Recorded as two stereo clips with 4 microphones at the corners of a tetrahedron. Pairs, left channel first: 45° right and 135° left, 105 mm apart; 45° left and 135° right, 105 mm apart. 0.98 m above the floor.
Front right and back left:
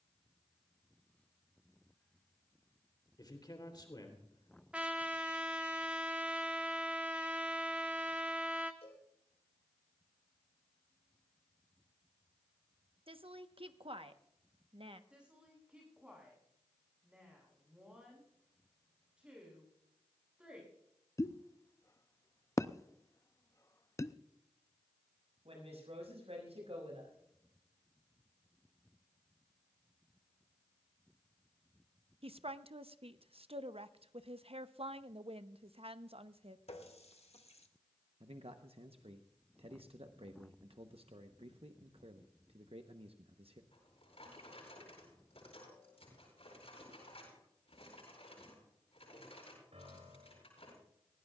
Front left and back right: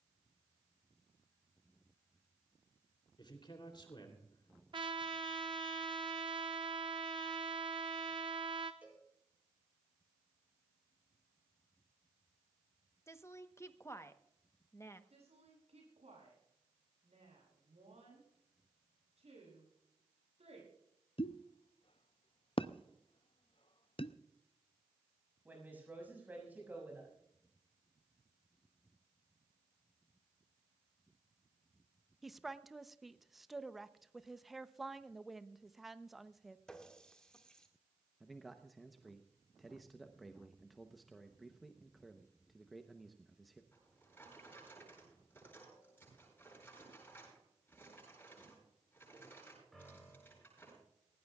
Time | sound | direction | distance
3.2 | a man speaking | straight ahead | 3 m
4.7 | a trumpet | 150° right | 1.3 m
8.8 | a cowbell | 55° right | 8.5 m
13.1 | a woman speaking | 110° left | 1.0 m
15.1 | a woman speaking | 145° right | 8 m
21.2 | a pop | 15° left | 0.5 m
25.4 | a woman speaking | 150° left | 7 m
32.2 | a woman speaking | 135° left | 0.7 m
36.7 | a running tap | 35° right | 1.6 m
38.2 | a man speaking | 135° left | 0.9 m
43.7 | a drawer | 25° right | 9 m
49.7 | a piano | 135° left | 5 m